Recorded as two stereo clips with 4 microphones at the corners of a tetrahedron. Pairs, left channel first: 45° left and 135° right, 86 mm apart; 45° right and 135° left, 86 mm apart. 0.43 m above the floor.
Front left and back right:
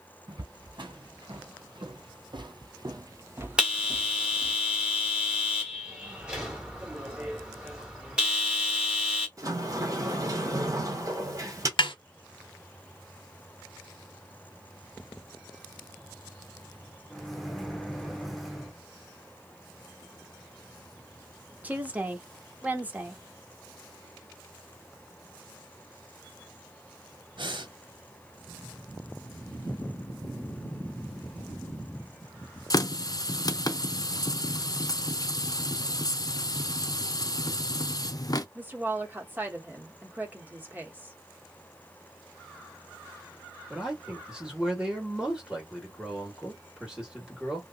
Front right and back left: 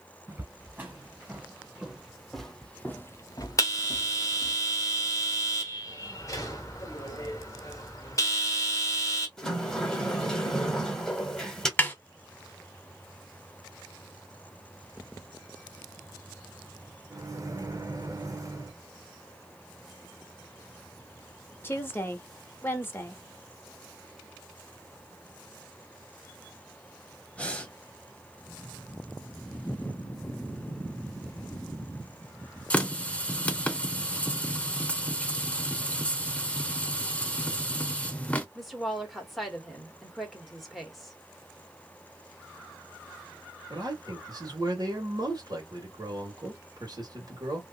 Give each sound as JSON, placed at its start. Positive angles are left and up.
{"t": 0.3, "sound": "footsteps", "azimuth_deg": -160, "distance_m": 1.8}
{"t": 3.6, "sound": "a bell", "azimuth_deg": -60, "distance_m": 1.1}
{"t": 9.4, "sound": "a sliding door", "azimuth_deg": -125, "distance_m": 1.3}
{"t": 11.8, "sound": "a snare drum", "azimuth_deg": 25, "distance_m": 0.8}
{"t": 17.1, "sound": "a microwave", "azimuth_deg": 135, "distance_m": 0.7}
{"t": 21.6, "sound": "a woman speaking", "azimuth_deg": -75, "distance_m": 0.9}
{"t": 27.4, "sound": "breathing", "azimuth_deg": -120, "distance_m": 1.0}
{"t": 32.7, "sound": "a running tap", "azimuth_deg": 25, "distance_m": 0.6}
{"t": 38.5, "sound": "a woman speaking", "azimuth_deg": -135, "distance_m": 1.2}
{"t": 43.7, "sound": "a man speaking", "azimuth_deg": 145, "distance_m": 1.7}